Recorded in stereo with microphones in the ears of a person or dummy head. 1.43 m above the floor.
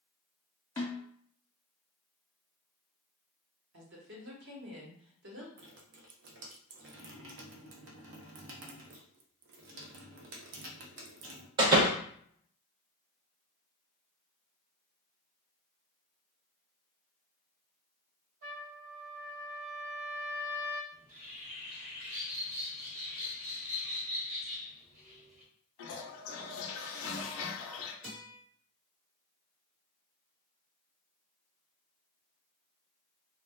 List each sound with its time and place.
0.8 s a snare drum: 10° left (ahead or behind), 1.5 m
3.7 s a woman speaking: 60° right (ahead or behind), 0.9 m
5.6 s dripping: 65° right (ahead or behind), 0.6 m
11.6 s a door slam: 30° right (ahead or behind), 0.7 m
18.4 s a trumpet: 65° right (ahead or behind), 1.5 m
20.9 s a bird: 50° right (ahead or behind), 1.2 m
25.8 s a toilet flushing: 80° left, 0.6 m
28.0 s a guitar: 45° right (ahead or behind), 1.6 m